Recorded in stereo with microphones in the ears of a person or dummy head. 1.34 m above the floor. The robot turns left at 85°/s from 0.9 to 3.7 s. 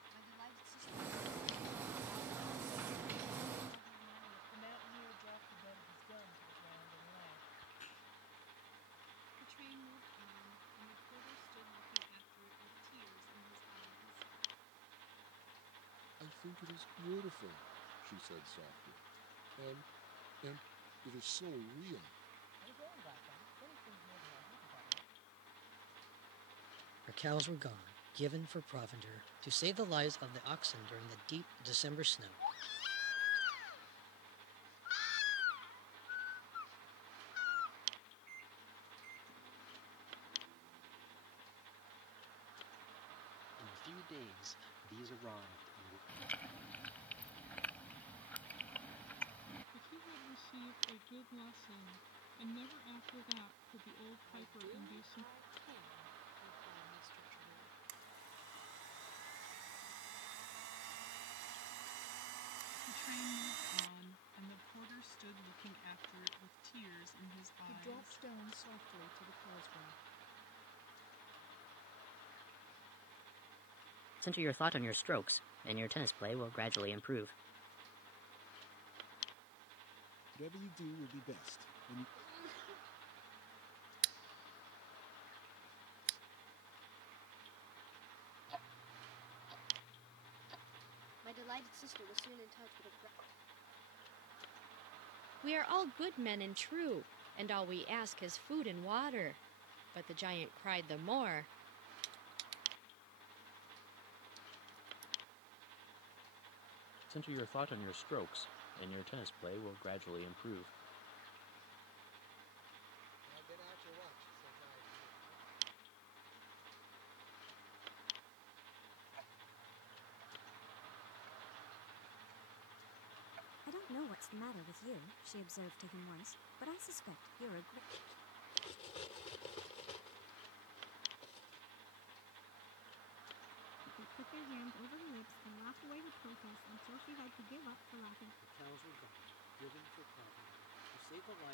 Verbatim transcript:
наладить систему. The mountaineer dropped the butt of his gun to the ground and laughed. The train moved on, and the porter stood looking after it with tears in his eyes. I think it is beautiful, she said softly. And, and it is so real. Our cows were gone, given for provender, to save the lives of the oxen during the deep December snow. In a few days, these arrived. But he had received a good lesson, and never after that could the old piper induce him. The train moved on, and the porter stood looking after it with tears in his eyes. He dropped down softly to the causeway. Center your thought on your strokes, and your tennis play will gradually improve. Whatever you do will be best. And my delighted sister was soon in touch with a brother. We are all good men and true, and all we ask is food and water. But the giant cried the more. Center your thought on your strokes, and your tennis play will gradually improve. Now get out your watch, I don't know what's the matter with you, she observed to him once, but I suspect you're a great... They put their hands over her lips and laughed away her protest until she had to give up for laughing. The cows were gone, given for profit, to save the life.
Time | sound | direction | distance
0.1 | a woman speaking | 75° right | ?
4.5 | a woman speaking | 45° left (ahead or behind) | ?
7.6 | a crack | 40° left (ahead or behind) | ?
9.4 | a woman speaking | 45° right (ahead or behind) | ?
16.2 | a man speaking | 50° right (ahead or behind) | ?
22.6 | a man speaking | 10° right (ahead or behind) | ?
27.1 | a man speaking | 35° right (ahead or behind) | ?
32.4 | a baby crying | 75° left (ahead or behind) | ?
38.3 | a microwave | 40° right (ahead or behind) | ?
43.6 | a man speaking | 5° left (ahead or behind) | ?
46.1 | chewing | 15° left (ahead or behind) | ?
49.7 | a woman speaking | 35° left (ahead or behind) | ?
54.2 | a woman speaking | 70° right (ahead or behind) | ?
57.9 | a blender | 65° right (ahead or behind) | ?
62.9 | a woman speaking | 60° left (ahead or behind) | ?
67.7 | a woman speaking | 50° left (ahead or behind) | ?
74.2 | a man speaking | 15° left (ahead or behind) | ?
80.3 | a man speaking | 40° left (ahead or behind) | ?
82.2 | a sneeze | 45° right (ahead or behind) | ?
84.0 | scissors | 55° right (ahead or behind) | ?
88.5 | ticking | 5° left (ahead or behind) | ?
91.2 | a woman speaking | 15° right (ahead or behind) | ?
93.2 | tapping | 75° right (ahead or behind) | ?
95.4 | a woman speaking | 40° right (ahead or behind) | ?
102.0 | crushing | 30° right (ahead or behind) | ?
107.1 | a man speaking | 30° left (ahead or behind) | ?
113.3 | a man speaking | 40° right (ahead or behind) | ?
119.1 | ticking | 50° right (ahead or behind) | ?
123.7 | a woman speaking | 65° left (ahead or behind) | ?
127.9 | cutlery clinking | 40° left (ahead or behind) | ?
133.9 | a woman speaking | 40° left (ahead or behind) | ?
138.4 | a man speaking | 45° left (ahead or behind) | ?